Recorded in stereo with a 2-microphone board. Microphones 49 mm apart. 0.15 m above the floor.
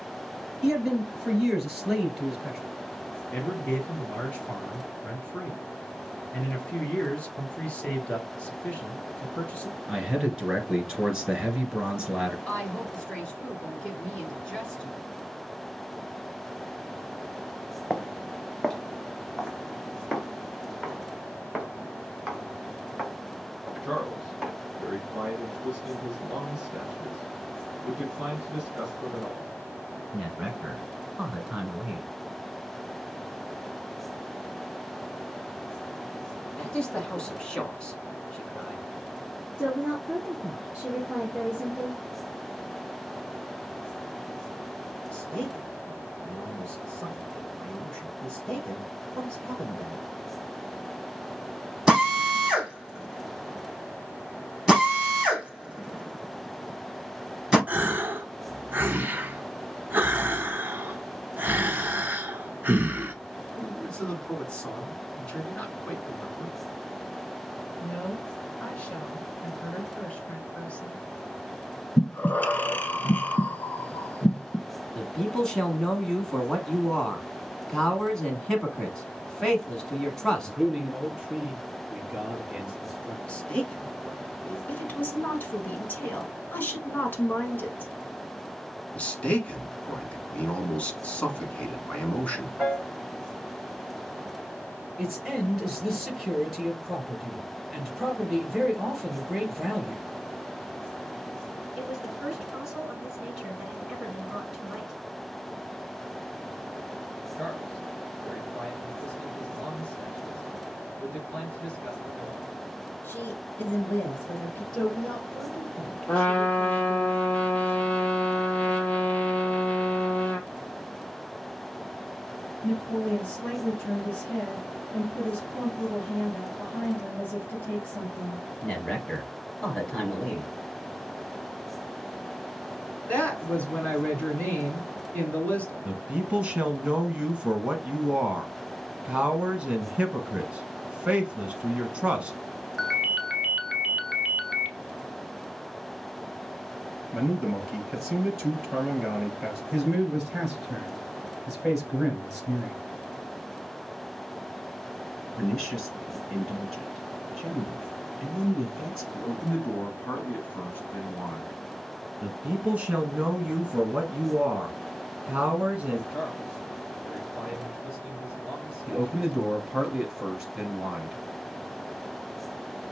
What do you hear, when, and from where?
0.6 s a man speaking: 5° right (ahead or behind), 2 m
3.3 s a man speaking: 25° left (ahead or behind), 2 m
9.9 s a man speaking: 15° right (ahead or behind), 2 m
12.4 s a woman speaking: 10° left (ahead or behind), 2.5 m
17.9 s footsteps: 5° left (ahead or behind), 0.6 m; by 24.6 s centre (ahead or behind), 4 m
23.8 s a man speaking: centre (ahead or behind), 3 m
30.1 s a man speaking: 15° right (ahead or behind), 1.7 m
36.5 s a man speaking: 15° left (ahead or behind), 1.1 m
39.6 s a woman speaking: 20° right (ahead or behind), 2 m
45.1 s a man speaking: 5° left (ahead or behind), 3 m
51.9 s a drill: 5° right (ahead or behind), 3.5 m
57.7 s a gasp: 40° right (ahead or behind), 0.6 m
63.5 s a man speaking: 20° left (ahead or behind), 1.6 m
67.8 s a woman speaking: 25° left (ahead or behind), 1.8 m
72.0 s breathing: 35° left (ahead or behind), 0.6 m
75.0 s a man speaking: 10° left (ahead or behind), 1.1 m
80.4 s a man speaking: 15° right (ahead or behind), 3.5 m
83.2 s a man speaking: 20° left (ahead or behind), 1.3 m
84.7 s a woman speaking: 40° left (ahead or behind), 1.4 m
89.0 s a man speaking: 25° left (ahead or behind), 1.3 m
92.6 s a piano: 15° right (ahead or behind), 2.5 m
95.0 s a man speaking: centre (ahead or behind), 3.5 m
101.8 s a woman speaking: 10° right (ahead or behind), 1.9 m
107.3 s a man speaking: 10° left (ahead or behind), 3 m
113.0 s a woman speaking: 35° left (ahead or behind), 1.7 m
114.7 s a woman speaking: 5° left (ahead or behind), 3 m
116.1 s a trumpet: 25° left (ahead or behind), 0.8 m
122.6 s a woman speaking: 20° left (ahead or behind), 2 m
128.6 s a man speaking: 15° left (ahead or behind), 2.5 m
133.1 s a woman speaking: 25° left (ahead or behind), 1.8 m
135.8 s a man speaking: 25° right (ahead or behind), 1.1 m
142.8 s a ringtone: 10° right (ahead or behind), 0.7 m
147.1 s a man speaking: 5° right (ahead or behind), 2.5 m
149.7 s a man speaking: 5° right (ahead or behind), 2 m
155.3 s a woman speaking: centre (ahead or behind), 2 m
159.1 s a man speaking: 40° left (ahead or behind), 1.5 m
162.2 s a man speaking: 25° right (ahead or behind), 1.6 m
166.1 s a man speaking: 10° right (ahead or behind), 3.5 m
168.9 s a man speaking: 5° right (ahead or behind), 2 m